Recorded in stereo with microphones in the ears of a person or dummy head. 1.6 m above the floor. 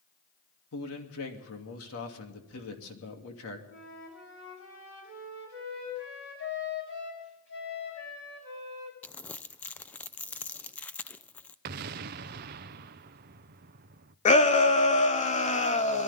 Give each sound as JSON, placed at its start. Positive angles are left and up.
{"t": 0.7, "sound": "a man speaking", "side_deg": 85, "distance_m": 2.5}
{"t": 3.7, "sound": "a flute", "side_deg": 70, "distance_m": 6.5}
{"t": 9.0, "sound": "crumpling", "side_deg": 10, "distance_m": 0.6}
{"t": 11.7, "sound": "an explosion", "side_deg": -45, "distance_m": 0.5}
{"t": 14.2, "sound": "a shout", "side_deg": 35, "distance_m": 0.8}